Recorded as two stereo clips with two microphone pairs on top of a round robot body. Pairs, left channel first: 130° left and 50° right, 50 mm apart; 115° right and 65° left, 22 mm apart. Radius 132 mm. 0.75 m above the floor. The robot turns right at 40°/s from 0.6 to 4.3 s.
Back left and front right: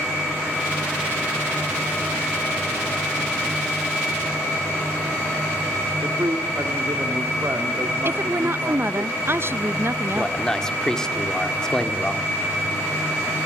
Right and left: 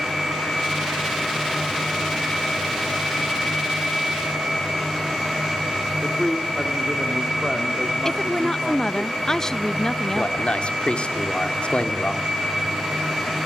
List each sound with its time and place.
6.0 s a man speaking: 25° right, 2.5 m
8.1 s a woman speaking: 60° right, 0.7 m
10.2 s a man speaking: 155° right, 2.5 m